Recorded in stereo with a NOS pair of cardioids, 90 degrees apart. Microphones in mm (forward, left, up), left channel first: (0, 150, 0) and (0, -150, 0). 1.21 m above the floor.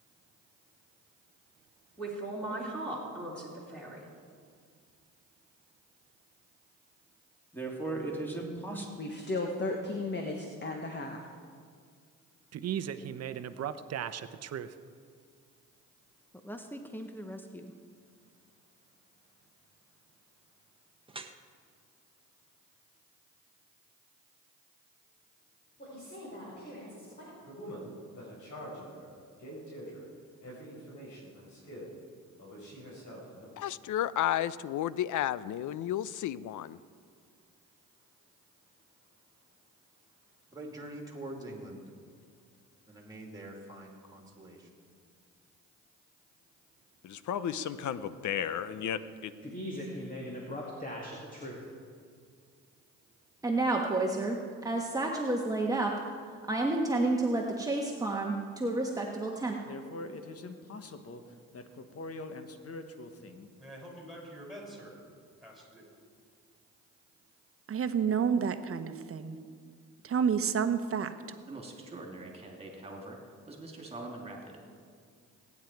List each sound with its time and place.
2.0 s a man speaking: 5° left, 3.5 m
7.5 s a man speaking: 5° left, 3.5 m
9.0 s a woman speaking: 35° left, 1.5 m
12.5 s a man speaking: 50° right, 0.8 m
16.3 s a woman speaking: 5° left, 1.0 m
21.1 s dripping: 15° right, 1.0 m
25.8 s a woman speaking: 30° left, 5 m
27.4 s a man speaking: 65° left, 5.5 m
33.6 s a woman speaking: 70° left, 0.5 m
40.5 s a man speaking: 10° right, 3 m
47.0 s a man speaking: 65° left, 0.8 m
49.4 s a man speaking: 25° left, 2.5 m
53.4 s a woman speaking: 10° right, 1.4 m
59.6 s a man speaking: 50° left, 1.4 m
63.6 s a man speaking: straight ahead, 6 m
67.7 s a woman speaking: 45° right, 1.1 m
71.5 s a man speaking: 20° right, 3 m